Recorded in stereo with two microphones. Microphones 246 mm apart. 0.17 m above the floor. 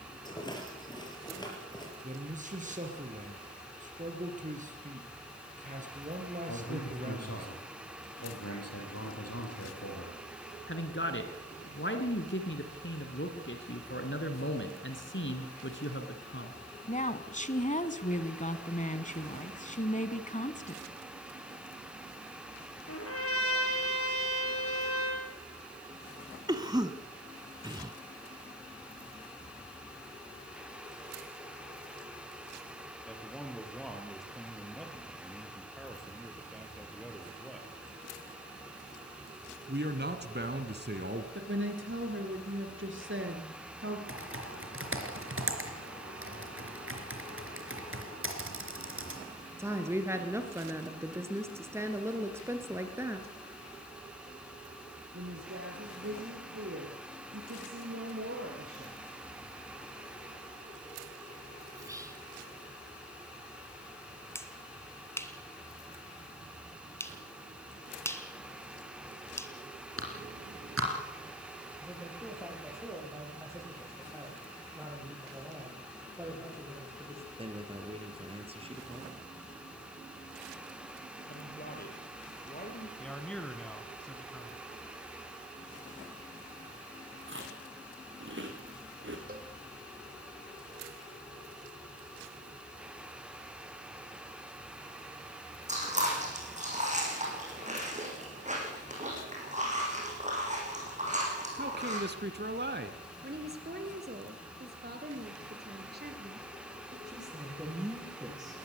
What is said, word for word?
Then Mister Sutherland struggled to his feet, cast one last look around him. Having got it, why do you give me the pain of looking at you for another moment and seeing what you have become? Now, she has really got the man she likes. She may be constant. That the one was wrong was plain than nothing, and in comparison with the fact that the other was right. We are not bound to say all. But when I tell her what you have just said, how... Besides, we've had enough fun out of the business to stand a little expense like that. When his dad was really clear, you could see no more of the shop. Then without waiting for an answer, she departed. They are nearer now, said the Colonel. How came this creature alive? When he was four years old, his father moved to the town of Chatham. I just can't believe this.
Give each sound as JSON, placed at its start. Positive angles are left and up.
{"t": 0.2, "sound": "a rattle", "side_deg": 15, "distance_m": 4.5}
{"t": 2.0, "sound": "a man speaking", "side_deg": -30, "distance_m": 3.5}
{"t": 6.5, "sound": "a man speaking", "side_deg": 70, "distance_m": 6.5}
{"t": 10.7, "sound": "a man speaking", "side_deg": 50, "distance_m": 2.5}
{"t": 16.9, "sound": "a woman speaking", "side_deg": 30, "distance_m": 1.3}
{"t": 22.9, "sound": "a trumpet", "side_deg": 65, "distance_m": 3.5}
{"t": 26.5, "sound": "a cough", "side_deg": -15, "distance_m": 1.1}
{"t": 33.1, "sound": "a man speaking", "side_deg": 0, "distance_m": 3.5}
{"t": 39.7, "sound": "a man speaking", "side_deg": -45, "distance_m": 2.0}
{"t": 41.4, "sound": "a woman speaking", "side_deg": -55, "distance_m": 3.5}
{"t": 44.1, "sound": "typing on a keyboard", "side_deg": -55, "distance_m": 3.0}
{"t": 49.6, "sound": "a woman speaking", "side_deg": -10, "distance_m": 3.0}
{"t": 55.1, "sound": "a woman speaking", "side_deg": -65, "distance_m": 5.0}
{"t": 61.8, "sound": "whispering", "side_deg": -15, "distance_m": 1.5}
{"t": 64.3, "sound": "a finger snap", "side_deg": 10, "distance_m": 1.8}
{"t": 70.0, "sound": "a clap", "side_deg": -60, "distance_m": 3.5}
{"t": 71.8, "sound": "a man speaking", "side_deg": -10, "distance_m": 6.0}
{"t": 77.4, "sound": "a man speaking", "side_deg": -25, "distance_m": 3.5}
{"t": 81.3, "sound": "a man speaking", "side_deg": 35, "distance_m": 4.5}
{"t": 83.0, "sound": "a man speaking", "side_deg": 5, "distance_m": 1.5}
{"t": 87.2, "sound": "chewing", "side_deg": -50, "distance_m": 3.5}
{"t": 89.3, "sound": "a cowbell", "side_deg": -35, "distance_m": 1.9}
{"t": 95.7, "sound": "chewing", "side_deg": -30, "distance_m": 7.0}
{"t": 101.6, "sound": "a man speaking", "side_deg": -45, "distance_m": 1.5}
{"t": 103.2, "sound": "a woman speaking", "side_deg": -40, "distance_m": 3.0}
{"t": 107.1, "sound": "a woman speaking", "side_deg": -15, "distance_m": 9.5}